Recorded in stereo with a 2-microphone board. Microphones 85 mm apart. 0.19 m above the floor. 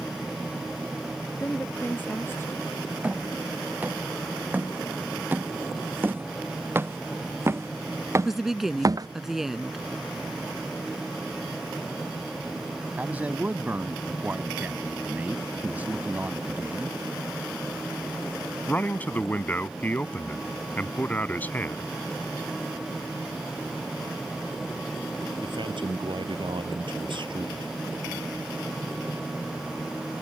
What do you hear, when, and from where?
1.4 s a woman speaking: 20° left (ahead or behind); by 2.8 s 25° left (ahead or behind)
3.0 s footsteps: 20° right (ahead or behind); by 9.1 s 50° right (ahead or behind)
8.2 s a woman speaking: 5° right (ahead or behind)
13.0 s a man speaking: 20° right (ahead or behind)
18.7 s a man speaking: 20° left (ahead or behind)
25.4 s a man speaking: 70° right (ahead or behind)